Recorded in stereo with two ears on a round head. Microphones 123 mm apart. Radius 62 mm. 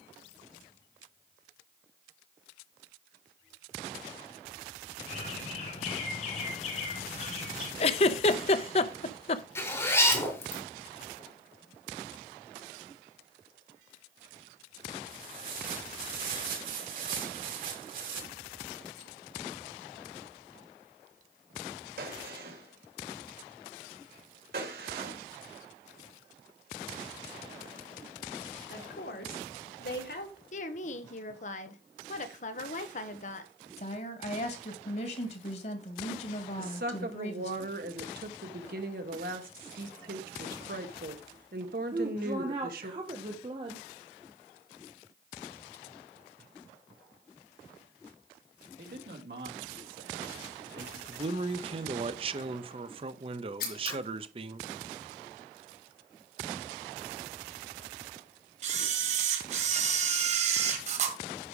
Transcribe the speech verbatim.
He replied. What a clever wife I have got. Sire, I asked your permission to present the Legion of Honor. The suck to of the water as it took the beginning of the last steep pitch was frightful, and Thornton Ooh, knew that the shore covered with blood. They did not mind. The glimmering candlelight shone from a front window, the shutters being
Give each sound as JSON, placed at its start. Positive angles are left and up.
{"t": 5.1, "sound": "a bird", "side_deg": 55, "distance_m": 2.5}
{"t": 7.8, "sound": "a giggle", "side_deg": 45, "distance_m": 0.6}
{"t": 9.6, "sound": "a zipper", "side_deg": 20, "distance_m": 3.5}
{"t": 15.1, "sound": "tearing paper", "side_deg": -70, "distance_m": 5.0}
{"t": 22.0, "sound": "a gunshot", "side_deg": -75, "distance_m": 2.5}
{"t": 28.7, "sound": "a woman speaking", "side_deg": 75, "distance_m": 2.5}
{"t": 30.5, "sound": "a woman speaking", "side_deg": 55, "distance_m": 1.2}
{"t": 33.8, "sound": "a woman speaking", "side_deg": 50, "distance_m": 1.8}
{"t": 36.6, "sound": "a woman speaking", "side_deg": -75, "distance_m": 1.6}
{"t": 41.9, "sound": "a woman speaking", "side_deg": -35, "distance_m": 1.1}
{"t": 48.8, "sound": "a man speaking", "side_deg": -80, "distance_m": 2.5}
{"t": 51.1, "sound": "a man speaking", "side_deg": -40, "distance_m": 0.8}
{"t": 53.6, "sound": "scissors", "side_deg": 70, "distance_m": 3.5}
{"t": 58.6, "sound": "a camera shutter", "side_deg": -55, "distance_m": 1.8}